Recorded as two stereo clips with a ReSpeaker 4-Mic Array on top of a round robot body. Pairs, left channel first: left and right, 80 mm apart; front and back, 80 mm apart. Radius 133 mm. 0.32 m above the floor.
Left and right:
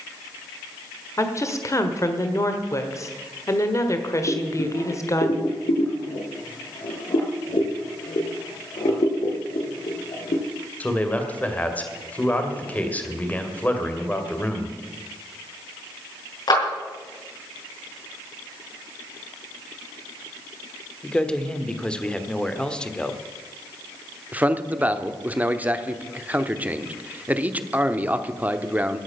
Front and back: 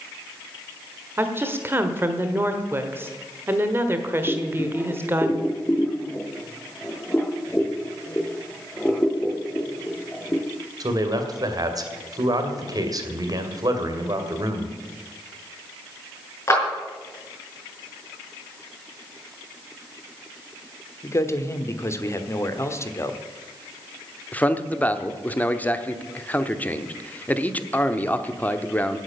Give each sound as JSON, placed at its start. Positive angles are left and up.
{"t": 1.2, "sound": "a woman speaking", "azimuth_deg": 130, "distance_m": 1.6}
{"t": 4.3, "sound": "boiling", "azimuth_deg": 75, "distance_m": 3.0}
{"t": 10.8, "sound": "a man speaking", "azimuth_deg": 160, "distance_m": 2.5}
{"t": 16.5, "sound": "a clap", "azimuth_deg": 60, "distance_m": 6.0}
{"t": 21.0, "sound": "a man speaking", "azimuth_deg": 20, "distance_m": 1.5}
{"t": 24.3, "sound": "a man speaking", "azimuth_deg": -45, "distance_m": 1.1}